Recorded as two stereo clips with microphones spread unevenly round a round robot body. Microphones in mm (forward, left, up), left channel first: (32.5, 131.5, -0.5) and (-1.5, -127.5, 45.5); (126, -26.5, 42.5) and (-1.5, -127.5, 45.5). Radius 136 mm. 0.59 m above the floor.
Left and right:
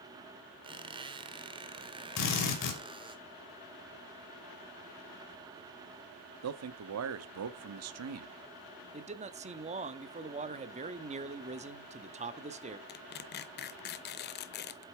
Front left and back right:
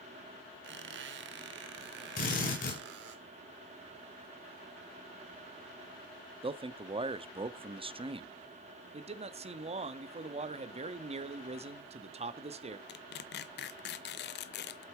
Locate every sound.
0.6 s a squeak: 170° right, 0.7 m
2.2 s a drill: 80° left, 2.5 m
6.4 s a man speaking: 95° right, 0.7 m
8.9 s a man speaking: 165° right, 0.8 m
12.9 s tearing paper: 25° left, 0.6 m